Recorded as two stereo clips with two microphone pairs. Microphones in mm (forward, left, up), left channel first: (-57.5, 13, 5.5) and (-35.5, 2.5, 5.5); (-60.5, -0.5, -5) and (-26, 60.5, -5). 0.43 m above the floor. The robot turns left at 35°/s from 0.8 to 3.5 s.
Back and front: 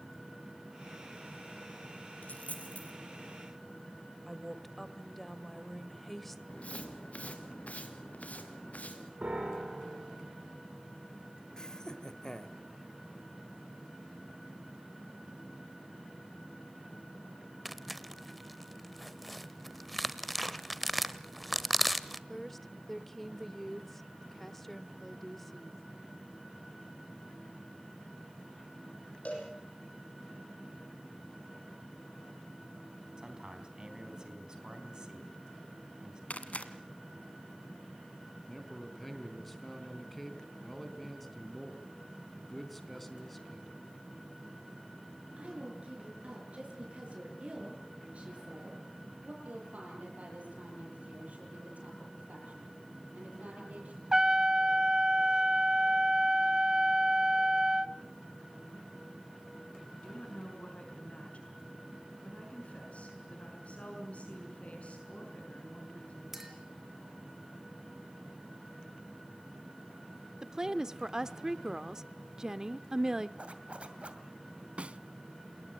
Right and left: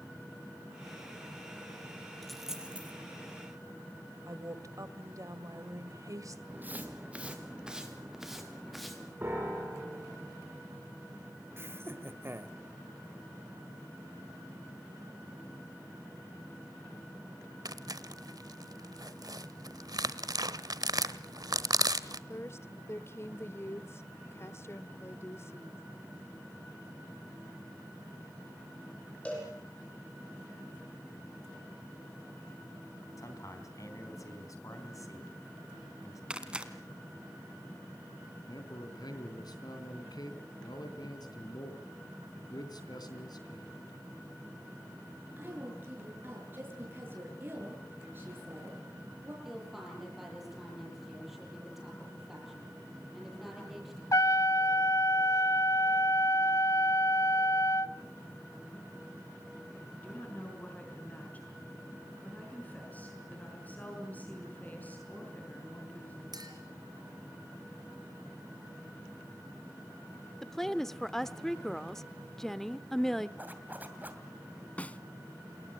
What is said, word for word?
I walked up and down my room hastily. First, there came the youths, Castor and Polydeuces. Sometimes Amy would see them exploring the sea. Emperor Penguin was found on the Cape, well advanced in lore. Good specimens kept. I won't give you up just because you're ill, she said. What you'll find that by this time next year she'll be the top of the fashion. And if not engaged... I do not know what I could imagine, but I confess that I have seldom seen a face or figure more beautiful. The plan is for us three girls, Jenny, Amelia...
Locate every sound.
2.2 s a dropped coin: 155° left, 5 m; by 3.0 s 125° left, 5 m
4.3 s a woman speaking: 70° left, 2 m
6.5 s footsteps: 120° left, 2 m; by 9.1 s 150° left, 3.5 m
9.2 s a piano: straight ahead, 5.5 m
11.6 s laughter: 105° left, 1.9 m
17.6 s tearing paper: 65° left, 0.9 m
22.3 s a woman speaking: 140° right, 1.1 m
29.2 s a cowbell: 170° left, 9 m
33.2 s a man speaking: 85° right, 4 m
36.3 s tearing paper: 135° left, 1.9 m
38.5 s a man speaking: 125° right, 3.5 m
45.4 s a woman speaking: straight ahead, 7.5 m
49.4 s a woman speaking: 25° right, 9.5 m
54.1 s a trumpet: 100° right, 0.6 m
59.9 s a woman speaking: 175° left, 6 m
66.3 s a clink: 50° left, 4 m
70.4 s a woman speaking: 45° right, 0.8 m
73.4 s a zipper: straight ahead, 2.5 m
74.8 s a snare drum: 55° right, 0.5 m